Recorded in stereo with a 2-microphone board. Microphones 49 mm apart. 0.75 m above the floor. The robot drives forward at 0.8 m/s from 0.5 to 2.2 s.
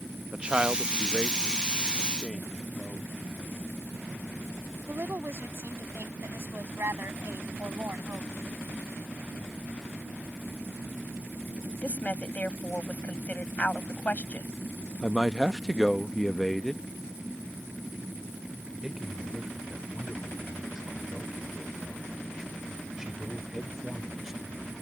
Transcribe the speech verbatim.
a child of two races, exchanged both. The little wizard seemed to think that this was rather a forlorn hope. This method, therefore, was considered out of the question. I might have to go, he evaded. Taking a look at that wonderful man, she dove headfirst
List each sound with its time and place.
0.3 s a man speaking: 20° right (ahead or behind); by 3.1 s 10° right (ahead or behind)
4.9 s a woman speaking: 55° right (ahead or behind)
11.8 s a woman speaking: 35° left (ahead or behind)
15.0 s a man speaking: 5° left (ahead or behind)
18.8 s a man speaking: 10° right (ahead or behind)